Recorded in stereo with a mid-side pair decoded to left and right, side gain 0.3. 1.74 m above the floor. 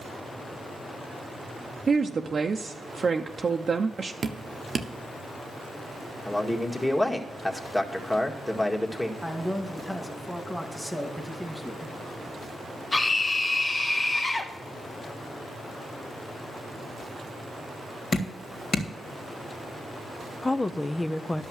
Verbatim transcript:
Here's the place, Frank told them. How long do you mean to be away? Asked Doctor Carr, divided between... I'm going to the tennis at four o'clock to sell pretty things with me. Probably, he replied.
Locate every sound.
1.9 s a woman speaking: 50° right, 0.8 m
4.2 s dripping: 60° right, 1.0 m
6.2 s a man speaking: 20° left, 1.9 m
9.2 s a man speaking: 10° left, 2 m
12.9 s a scream: 40° left, 1.2 m
18.1 s dripping: 55° left, 2.5 m
20.4 s a woman speaking: 25° left, 0.6 m